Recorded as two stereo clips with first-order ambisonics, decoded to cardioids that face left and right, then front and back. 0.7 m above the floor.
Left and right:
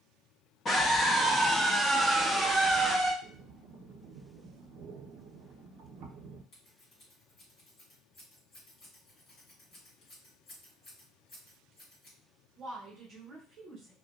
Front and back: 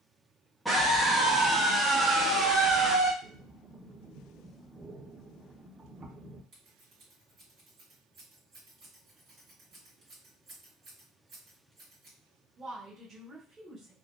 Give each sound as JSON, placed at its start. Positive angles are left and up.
{"t": 0.7, "sound": "a scream", "azimuth_deg": 90, "distance_m": 0.9}
{"t": 3.2, "sound": "breathing", "azimuth_deg": -115, "distance_m": 0.6}
{"t": 6.5, "sound": "scissors", "azimuth_deg": 135, "distance_m": 1.5}
{"t": 12.6, "sound": "a woman speaking", "azimuth_deg": -120, "distance_m": 0.9}